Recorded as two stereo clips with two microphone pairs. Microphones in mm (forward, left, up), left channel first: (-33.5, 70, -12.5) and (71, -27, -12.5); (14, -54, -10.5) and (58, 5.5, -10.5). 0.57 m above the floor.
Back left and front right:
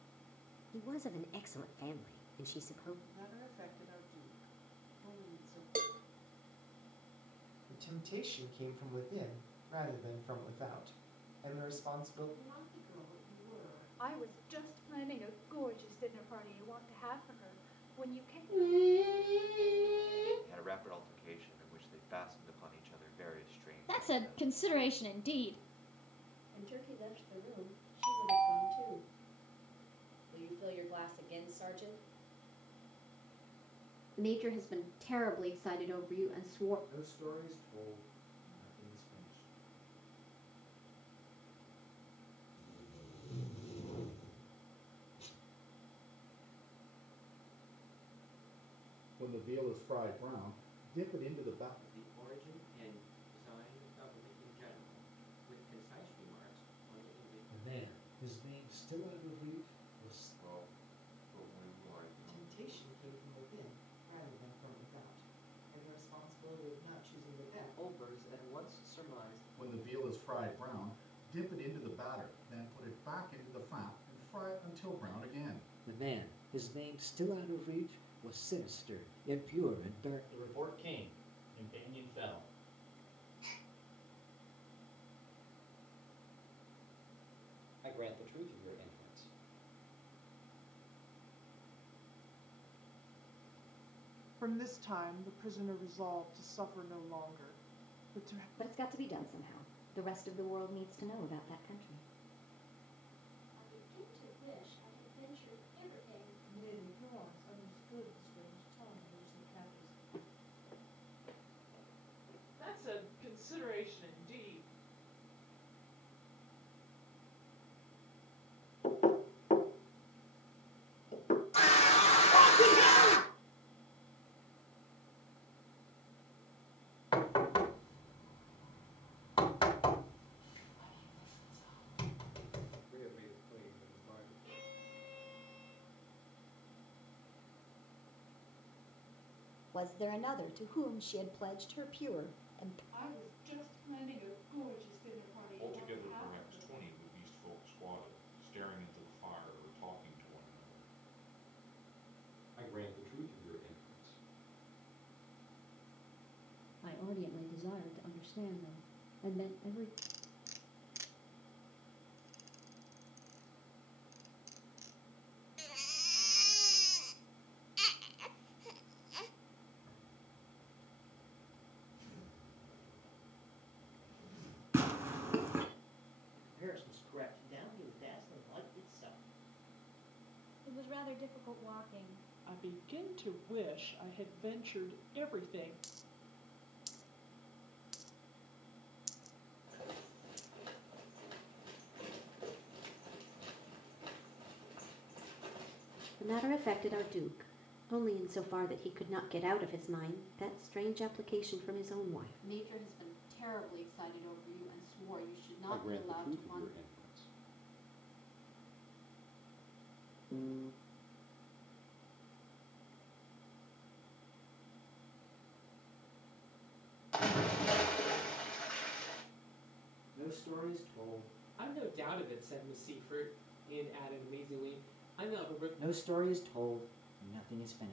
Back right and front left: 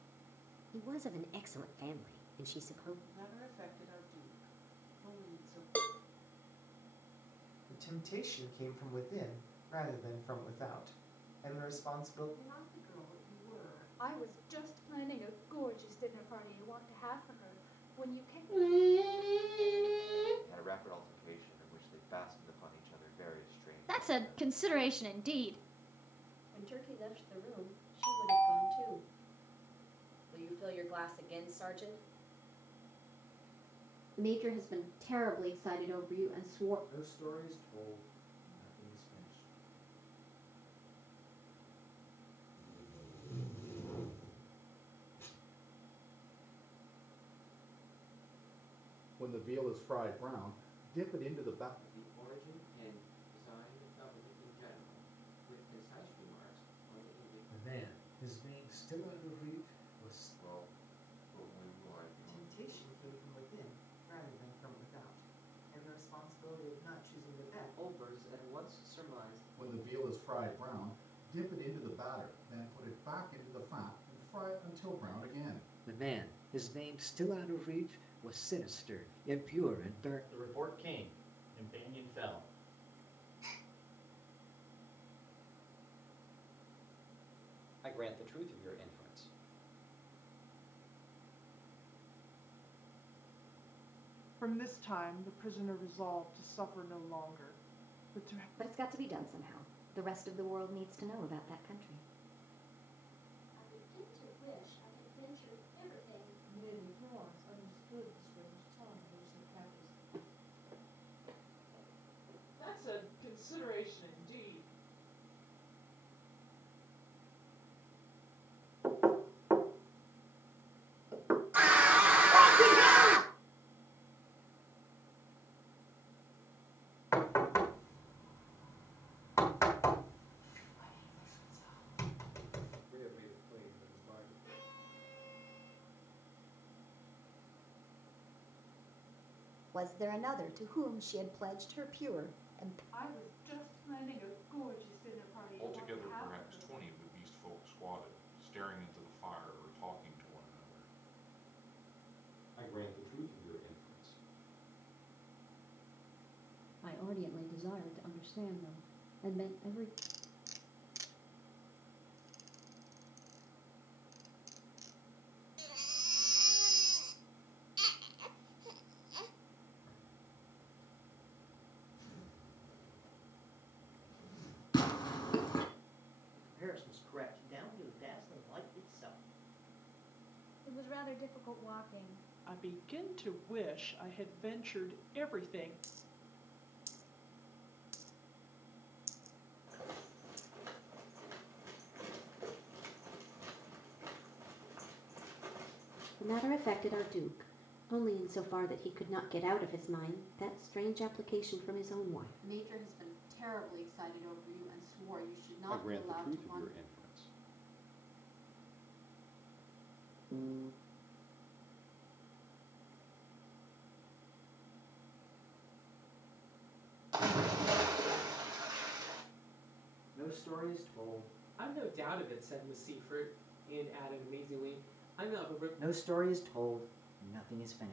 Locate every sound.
0.7 s a woman speaking: 75° left, 1.2 m
3.0 s a woman speaking: 25° left, 3.5 m
5.8 s a cowbell: 55° right, 0.7 m
7.7 s a man speaking: 95° right, 3.5 m
12.4 s a woman speaking: 90° right, 6 m
14.0 s a woman speaking: 145° right, 2.5 m
18.5 s singing: 30° right, 3.5 m
20.4 s a man speaking: 135° right, 2.5 m
23.9 s a woman speaking: 130° left, 0.8 m
26.5 s a woman speaking: 25° right, 3 m
28.0 s a doorbell: 120° right, 1.4 m
30.3 s a woman speaking: 20° right, 2.5 m
34.2 s a woman speaking: 45° left, 1.6 m
36.9 s a man speaking: 105° right, 6 m
42.6 s tape being pulled: straight behind, 1.7 m
49.2 s a man speaking: 35° right, 1.9 m
51.8 s a man speaking: 125° right, 8.5 m
57.5 s a man speaking: 80° right, 5.5 m
60.4 s a man speaking: 105° right, 6.5 m
62.2 s a man speaking: 80° right, 5 m
67.8 s a man speaking: 70° left, 4.5 m
69.6 s a man speaking: 45° left, 7 m
75.9 s a man speaking: 20° right, 1.5 m
80.3 s a man speaking: 5° right, 5 m
83.4 s a gasp: 10° left, 3.5 m
87.8 s a man speaking: 35° right, 2.5 m
94.4 s a woman speaking: 85° right, 1.4 m
98.6 s a woman speaking: 100° left, 1.2 m
103.5 s a woman speaking: 90° right, 9 m
106.5 s a woman speaking: 70° left, 4.5 m
110.1 s footsteps: 80° left, 1.3 m; by 112.5 s 50° left, 4.5 m
112.6 s a woman speaking: 115° right, 7.5 m
118.8 s knocking: 105° left, 1.0 m
121.5 s a scream: 110° left, 1.3 m
127.1 s knocking: 170° right, 1.9 m
132.9 s a man speaking: 55° left, 5 m
134.4 s a violin: 80° right, 6.5 m
139.7 s a woman speaking: 90° left, 1.6 m
142.9 s a woman speaking: 65° right, 6 m
145.6 s a man speaking: 30° right, 4 m
152.6 s a man speaking: 115° right, 8 m
156.8 s a woman speaking: straight behind, 1.5 m
160.0 s cutlery clinking: 25° left, 0.7 m
165.6 s a baby crying: 45° left, 0.8 m
169.8 s a zipper: 105° right, 7 m
174.7 s tearing paper: 115° right, 1.9 m
176.4 s a man speaking: 15° right, 4.5 m
180.7 s a woman speaking: 95° right, 2 m
182.5 s a woman speaking: 50° right, 1.5 m
185.8 s a dropped coin: 45° left, 0.5 m
189.7 s a rattle: 10° left, 3.5 m
196.2 s a woman speaking: 125° right, 1.2 m
202.4 s a woman speaking: 80° left, 4.5 m
205.7 s a man speaking: 10° right, 1.1 m
210.3 s a piano: 50° left, 1.1 m
217.1 s a splash: 55° left, 3 m
220.2 s a man speaking: 60° right, 5 m
221.6 s a man speaking: 10° left, 5.5 m
225.8 s a man speaking: 5° left, 3 m